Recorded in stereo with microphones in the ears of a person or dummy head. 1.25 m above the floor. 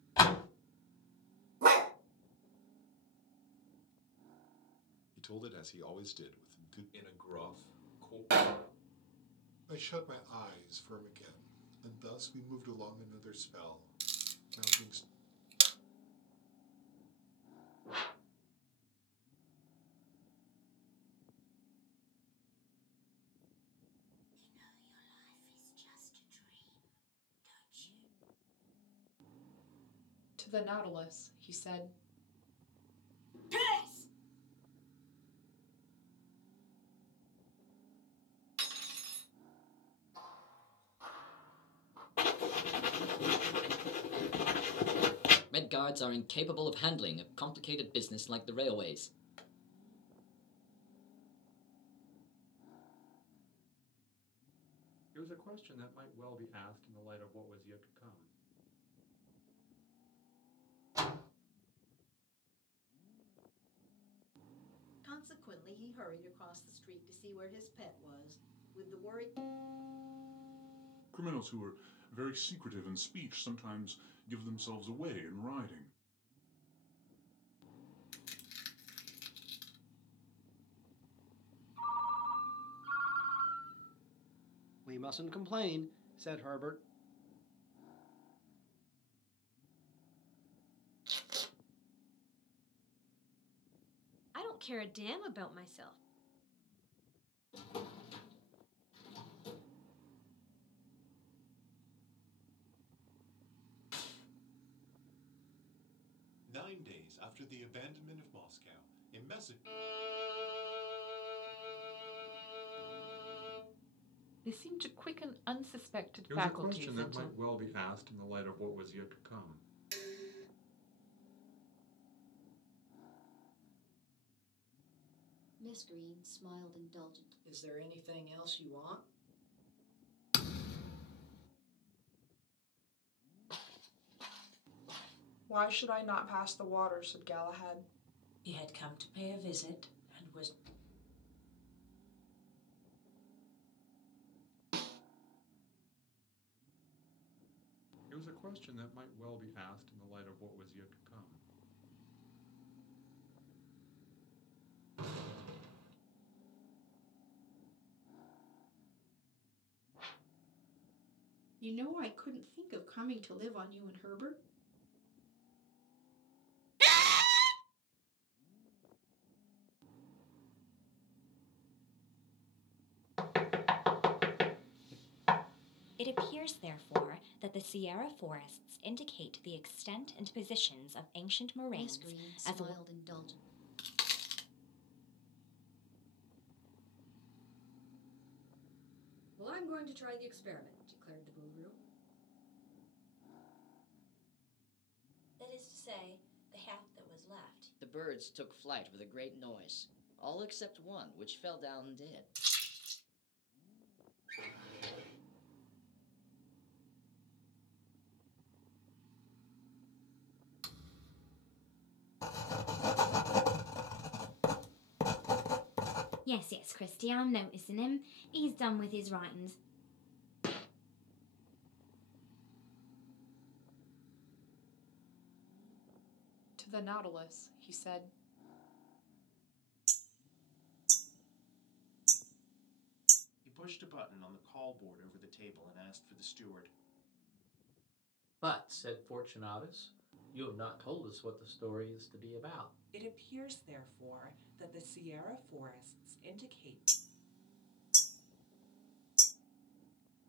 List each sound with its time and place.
0.2 s a door slam: 20° left (ahead or behind), 0.9 m
1.6 s a dog barking: 45° right (ahead or behind), 0.9 m
5.2 s a man speaking: 25° left (ahead or behind), 0.9 m
6.9 s a man speaking: 50° left (ahead or behind), 1.7 m
8.3 s a pop: 50° right (ahead or behind), 0.6 m
9.7 s a man speaking: 75° right (ahead or behind), 1.2 m
14.0 s a camera shutter: 30° right (ahead or behind), 0.6 m
17.9 s a whoosh: 5° right (ahead or behind), 1.2 m
24.4 s whispering: 65° right (ahead or behind), 1.2 m
30.4 s a woman speaking: 70° left (ahead or behind), 1.0 m
33.3 s a shout: 5° right (ahead or behind), 2.5 m
38.6 s cutlery clinking: 55° right (ahead or behind), 1.6 m
40.1 s footsteps: 15° right (ahead or behind), 1.7 m; by 42.1 s 10° right (ahead or behind), 2.5 m
42.2 s writing: 45° left (ahead or behind), 0.7 m
45.5 s a man speaking: 25° left (ahead or behind), 0.7 m
49.4 s tapping: 50° left (ahead or behind), 1.1 m
55.1 s a man speaking: 5° right (ahead or behind), 1.2 m
61.0 s a door slam: 20° right (ahead or behind), 1.5 m
65.0 s a woman speaking: 5° left (ahead or behind), 1.6 m
69.4 s a piano: centre (ahead or behind), 1.6 m
71.1 s a man speaking: 10° right (ahead or behind), 0.7 m
78.1 s a crack: 60° left (ahead or behind), 1.5 m
81.8 s a ringtone: 30° right (ahead or behind), 2.0 m
84.9 s a man speaking: 5° right (ahead or behind), 0.6 m
91.1 s tape being pulled: 20° right (ahead or behind), 0.6 m
94.3 s a woman speaking: 5° right (ahead or behind), 0.7 m
97.5 s a drawer: 30° left (ahead or behind), 0.7 m
103.9 s a gunshot: 60° left (ahead or behind), 1.2 m
106.5 s a man speaking: 30° right (ahead or behind), 1.0 m
109.7 s a violin: 20° left (ahead or behind), 0.8 m
114.5 s a woman speaking: 5° right (ahead or behind), 0.5 m
116.3 s a man speaking: 65° right (ahead or behind), 1.1 m
119.9 s dishes clattering: 55° right (ahead or behind), 1.5 m
125.6 s a woman speaking: 25° right (ahead or behind), 2 m
127.5 s a man speaking: 60° right (ahead or behind), 1.5 m
130.3 s a thud: 55° left (ahead or behind), 0.9 m
133.5 s footsteps: 25° left (ahead or behind), 2 m; by 135.2 s 35° right (ahead or behind), 2.0 m
135.5 s a woman speaking: 70° left (ahead or behind), 1.0 m
138.4 s a woman speaking: 50° left (ahead or behind), 1.9 m
140.6 s an explosion: 45° left (ahead or behind), 1.9 m
144.7 s a snare drum: 55° right (ahead or behind), 0.5 m
148.1 s a man speaking: centre (ahead or behind), 1.0 m
155.0 s an explosion: 85° right, 0.7 m
159.9 s a whoosh: centre (ahead or behind), 2 m
161.6 s a woman speaking: 35° right (ahead or behind), 0.8 m
166.8 s a scream: 55° right (ahead or behind), 0.7 m
173.2 s knocking: centre (ahead or behind), 0.6 m
176.0 s a woman speaking: 30° left (ahead or behind), 0.6 m
181.7 s a woman speaking: 55° left (ahead or behind), 0.8 m
183.5 s a crack: 40° left (ahead or behind), 0.6 m
189.4 s a woman speaking: 75° right (ahead or behind), 0.9 m
195.4 s a woman speaking: 15° right (ahead or behind), 2.5 m
197.8 s a man speaking: 35° left (ahead or behind), 0.5 m
202.3 s a splash: 50° right (ahead or behind), 1.7 m
204.3 s a drawer: 40° right (ahead or behind), 0.8 m
210.6 s a thud: 55° right (ahead or behind), 1.4 m
212.2 s writing: 15° left (ahead or behind), 0.8 m
216.3 s a woman speaking: 45° left (ahead or behind), 0.5 m
220.4 s a gunshot: 5° left (ahead or behind), 1.2 m
226.6 s a woman speaking: 80° left, 0.8 m
229.9 s hammering: 35° right (ahead or behind), 0.8 m
233.4 s a man speaking: 65° left (ahead or behind), 1.6 m
238.4 s a man speaking: 10° right (ahead or behind), 1.1 m
242.9 s a woman speaking: 45° right (ahead or behind), 0.8 m
246.9 s hammering: 10° right (ahead or behind), 2.5 m